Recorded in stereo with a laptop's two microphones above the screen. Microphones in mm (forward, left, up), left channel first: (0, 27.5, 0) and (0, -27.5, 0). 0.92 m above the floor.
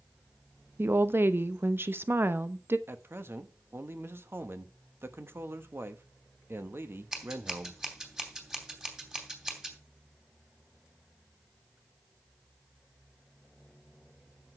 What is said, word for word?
The old lady, when she smiled, did At present, only Missus Homan, the controller's wife, and Lady Renhelm.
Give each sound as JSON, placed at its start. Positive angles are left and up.
{"t": 0.8, "sound": "a woman speaking", "side_deg": -40, "distance_m": 0.7}
{"t": 2.9, "sound": "a man speaking", "side_deg": -45, "distance_m": 1.2}
{"t": 7.1, "sound": "scissors", "side_deg": -15, "distance_m": 3.0}